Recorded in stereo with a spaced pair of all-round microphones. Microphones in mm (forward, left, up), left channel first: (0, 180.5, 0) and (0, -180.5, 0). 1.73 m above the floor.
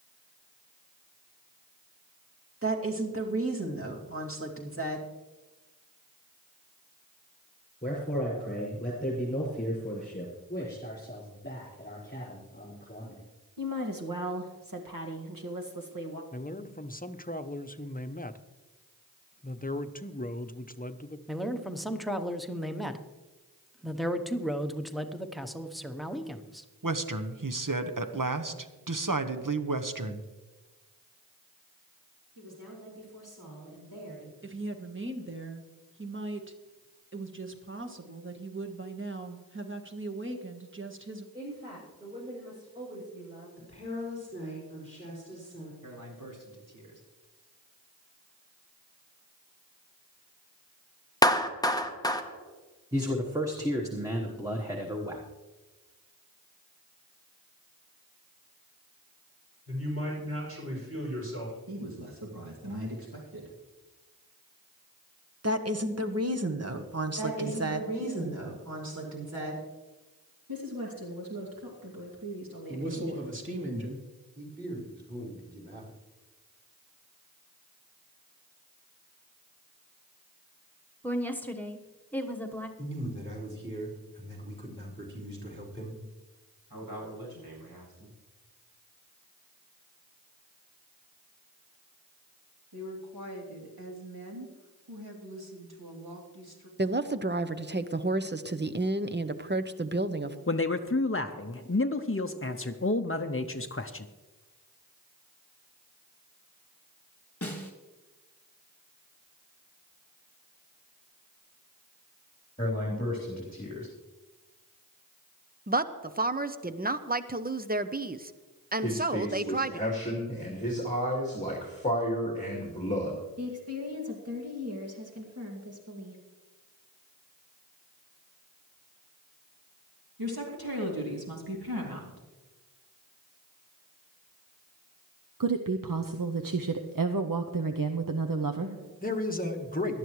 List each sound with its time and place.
2.6 s a woman speaking: 35° right (ahead or behind), 2.5 m
7.8 s a man speaking: 25° left (ahead or behind), 6 m
10.5 s a man speaking: 30° left (ahead or behind), 4.5 m
13.6 s a woman speaking: 65° right (ahead or behind), 1.9 m
16.3 s a man speaking: 25° left (ahead or behind), 0.7 m
21.3 s a man speaking: centre (ahead or behind), 0.9 m
26.8 s a man speaking: 60° right (ahead or behind), 1.0 m
32.4 s a woman speaking: 85° right, 5 m
34.4 s a woman speaking: 35° right (ahead or behind), 1.3 m
41.3 s a woman speaking: 25° right (ahead or behind), 7 m
43.6 s a woman speaking: 35° right (ahead or behind), 5.5 m
45.8 s a man speaking: 60° right (ahead or behind), 4.5 m
51.2 s a clap: 10° left (ahead or behind), 0.8 m
52.9 s a man speaking: 10° right (ahead or behind), 1.2 m
59.7 s a man speaking: 40° right (ahead or behind), 6 m
61.7 s a man speaking: 85° right, 2.5 m
65.4 s a woman speaking: 45° right (ahead or behind), 1.0 m
67.2 s a woman speaking: 55° right (ahead or behind), 5.5 m
70.5 s a woman speaking: 65° right (ahead or behind), 2.5 m
72.7 s a man speaking: 35° right (ahead or behind), 3 m
74.3 s a man speaking: 30° right (ahead or behind), 4 m
81.0 s a woman speaking: 5° left (ahead or behind), 1.2 m
82.8 s a man speaking: 30° right (ahead or behind), 4 m
86.7 s a man speaking: 85° right, 7.5 m
92.7 s a woman speaking: 85° right, 3.5 m
96.8 s a woman speaking: 30° right (ahead or behind), 0.7 m
100.5 s a man speaking: 35° left (ahead or behind), 0.5 m
107.4 s a snare drum: 40° left (ahead or behind), 2.5 m
112.6 s a man speaking: 20° left (ahead or behind), 3.5 m
115.7 s a woman speaking: 25° right (ahead or behind), 0.6 m
118.8 s a man speaking: 20° left (ahead or behind), 2 m
123.4 s a woman speaking: 40° right (ahead or behind), 2.5 m
130.2 s a woman speaking: 80° right, 2.5 m
135.4 s a woman speaking: 65° right (ahead or behind), 0.7 m
139.0 s a man speaking: 25° left (ahead or behind), 1.4 m